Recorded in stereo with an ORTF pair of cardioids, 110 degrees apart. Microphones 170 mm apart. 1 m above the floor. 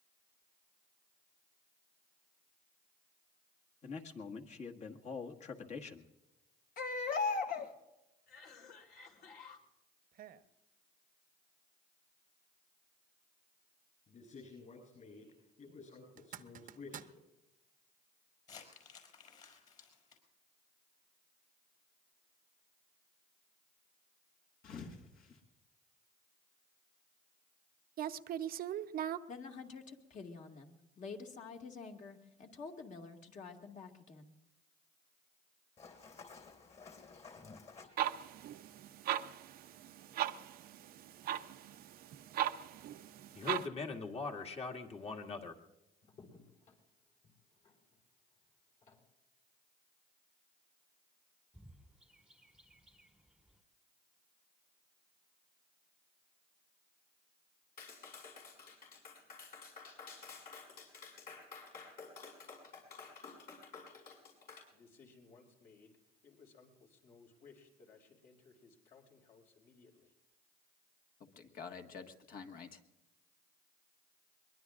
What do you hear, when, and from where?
3.8 s a man speaking: 45° left, 1.7 m
6.8 s a baby crying: 60° left, 2 m
8.3 s a cough: 65° left, 3.5 m
10.1 s a man speaking: 60° right, 1.0 m
14.1 s a man speaking: 50° left, 9.5 m
16.2 s a zipper: 55° right, 0.8 m
18.5 s crumpling: 45° left, 5 m
24.6 s a thud: 65° left, 3.5 m
28.0 s a woman speaking: 60° right, 0.8 m
29.3 s a woman speaking: 50° left, 2 m
35.8 s running footsteps: 40° left, 3.5 m
38.0 s ticking: 65° right, 0.7 m
43.4 s a man speaking: 40° left, 2 m
46.0 s a crack: 50° left, 4 m
51.5 s a bird: straight ahead, 1.4 m
57.8 s a clap: 60° left, 6.5 m
64.7 s a man speaking: 65° left, 5.5 m
71.2 s a man speaking: 60° left, 1.8 m